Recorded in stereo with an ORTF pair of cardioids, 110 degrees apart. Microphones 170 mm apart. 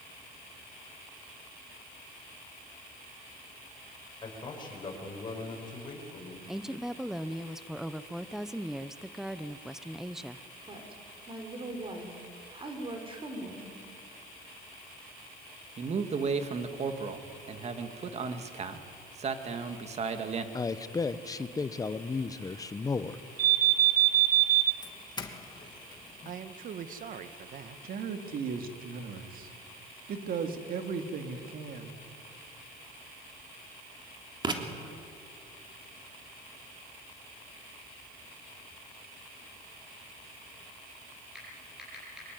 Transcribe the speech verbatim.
I thought she loved me well enough to wait for me. Ancient Babylonia was for over four thousand years the garden of Western Asia. But, my little wife, how you are trembling. He moved away from the corporal, and having put on his cap, sat down beside Alien. I expect she thinks I'll amuse her some more. I am truly sorry for that. Charity is generous. It does everything it can.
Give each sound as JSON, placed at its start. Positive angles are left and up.
{"t": 4.2, "sound": "a man speaking", "azimuth_deg": 25, "distance_m": 7.5}
{"t": 6.5, "sound": "a woman speaking", "azimuth_deg": 0, "distance_m": 0.7}
{"t": 10.7, "sound": "a woman speaking", "azimuth_deg": -30, "distance_m": 4.5}
{"t": 15.8, "sound": "a man speaking", "azimuth_deg": -40, "distance_m": 2.5}
{"t": 20.6, "sound": "a man speaking", "azimuth_deg": 20, "distance_m": 1.1}
{"t": 23.4, "sound": "an alarm", "azimuth_deg": -65, "distance_m": 1.1}
{"t": 24.8, "sound": "a doorbell", "azimuth_deg": 25, "distance_m": 3.0}
{"t": 26.2, "sound": "a man speaking", "azimuth_deg": -55, "distance_m": 1.6}
{"t": 27.8, "sound": "a man speaking", "azimuth_deg": -55, "distance_m": 2.5}
{"t": 34.4, "sound": "writing", "azimuth_deg": -25, "distance_m": 3.0}
{"t": 41.4, "sound": "typing on a keyboard", "azimuth_deg": -5, "distance_m": 8.5}